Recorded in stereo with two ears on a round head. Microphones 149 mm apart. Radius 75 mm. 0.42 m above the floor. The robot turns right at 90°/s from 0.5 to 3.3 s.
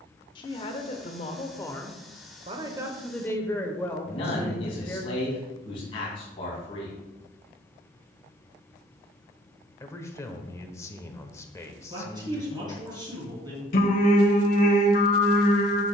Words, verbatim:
She had it at the model farm, but I got through the day very well, None getting is a prepared with slave whose acts are free. Every film he had seen on space Black tea is much more suitable than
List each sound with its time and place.
0.3 s a woman speaking: 45° left, 1.0 m; by 2.0 s straight behind, 1.0 m
2.5 s a woman speaking: 55° right, 1.2 m; by 5.0 s 20° left, 1.2 m
4.0 s a man speaking: 35° left (ahead or behind), 3 m
9.8 s a man speaking: 20° left (ahead or behind), 1.2 m
11.9 s a man speaking: 30° right (ahead or behind), 3.5 m
13.7 s singing: 60° left (ahead or behind), 1.6 m